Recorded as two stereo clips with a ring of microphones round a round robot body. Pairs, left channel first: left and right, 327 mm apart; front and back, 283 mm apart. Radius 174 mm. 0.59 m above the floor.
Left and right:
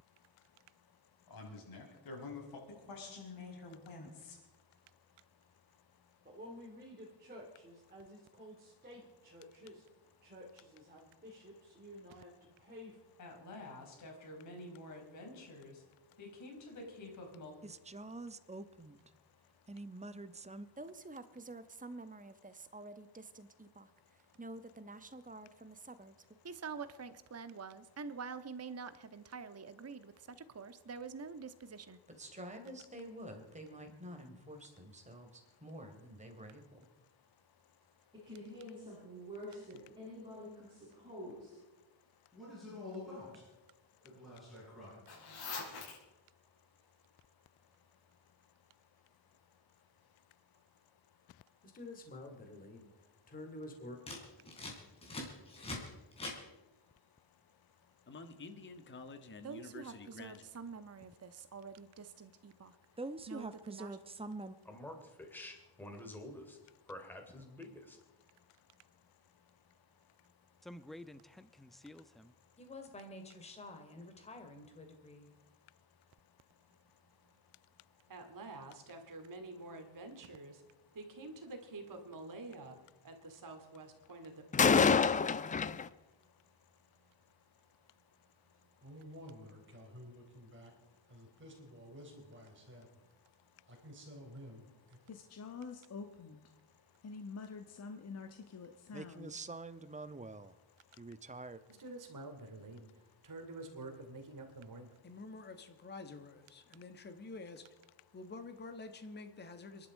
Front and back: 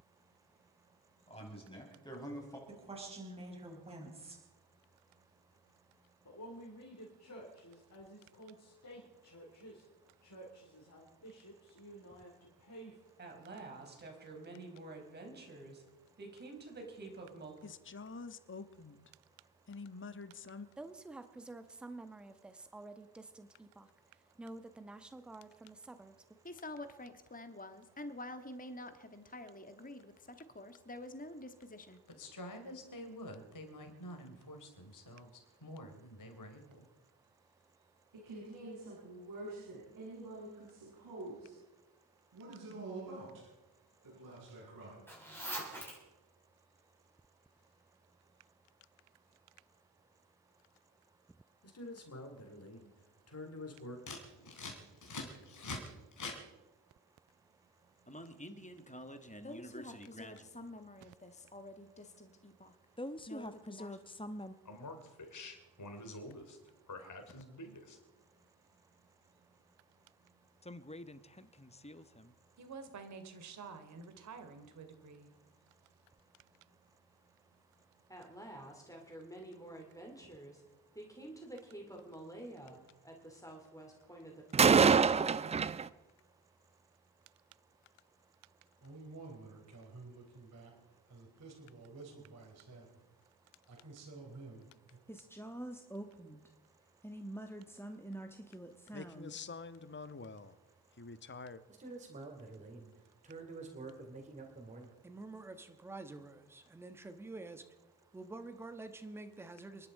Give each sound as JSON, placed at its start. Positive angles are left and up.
{"t": 1.3, "sound": "a man speaking", "azimuth_deg": 65, "distance_m": 5.5}
{"t": 2.7, "sound": "a woman speaking", "azimuth_deg": 110, "distance_m": 4.5}
{"t": 6.2, "sound": "a woman speaking", "azimuth_deg": -30, "distance_m": 2.5}
{"t": 13.2, "sound": "a woman speaking", "azimuth_deg": 125, "distance_m": 4.5}
{"t": 17.6, "sound": "a woman speaking", "azimuth_deg": -25, "distance_m": 0.8}
{"t": 20.8, "sound": "a woman speaking", "azimuth_deg": -100, "distance_m": 0.9}
{"t": 26.4, "sound": "a woman speaking", "azimuth_deg": -55, "distance_m": 1.0}
{"t": 32.1, "sound": "a woman speaking", "azimuth_deg": -20, "distance_m": 2.5}
{"t": 38.1, "sound": "a woman speaking", "azimuth_deg": -165, "distance_m": 7.0}
{"t": 42.3, "sound": "a man speaking", "azimuth_deg": 180, "distance_m": 10.0}
{"t": 45.1, "sound": "a zipper", "azimuth_deg": 80, "distance_m": 6.0}
{"t": 51.6, "sound": "a man speaking", "azimuth_deg": 25, "distance_m": 2.5}
{"t": 54.1, "sound": "scissors", "azimuth_deg": 15, "distance_m": 3.5}
{"t": 58.1, "sound": "a man speaking", "azimuth_deg": 55, "distance_m": 1.6}
{"t": 59.4, "sound": "a woman speaking", "azimuth_deg": -60, "distance_m": 0.8}
{"t": 63.0, "sound": "a woman speaking", "azimuth_deg": -45, "distance_m": 0.6}
{"t": 64.7, "sound": "a man speaking", "azimuth_deg": 5, "distance_m": 2.5}
{"t": 70.6, "sound": "a man speaking", "azimuth_deg": 0, "distance_m": 0.7}
{"t": 72.6, "sound": "a woman speaking", "azimuth_deg": 160, "distance_m": 2.5}
{"t": 78.1, "sound": "a woman speaking", "azimuth_deg": -80, "distance_m": 2.5}
{"t": 84.5, "sound": "a door slam", "azimuth_deg": 135, "distance_m": 0.6}
{"t": 88.8, "sound": "a man speaking", "azimuth_deg": -145, "distance_m": 3.5}
{"t": 95.1, "sound": "a woman speaking", "azimuth_deg": 80, "distance_m": 1.1}
{"t": 98.9, "sound": "a man speaking", "azimuth_deg": -30, "distance_m": 0.7}
{"t": 101.7, "sound": "a man speaking", "azimuth_deg": -115, "distance_m": 2.5}
{"t": 105.0, "sound": "a man speaking", "azimuth_deg": 105, "distance_m": 1.4}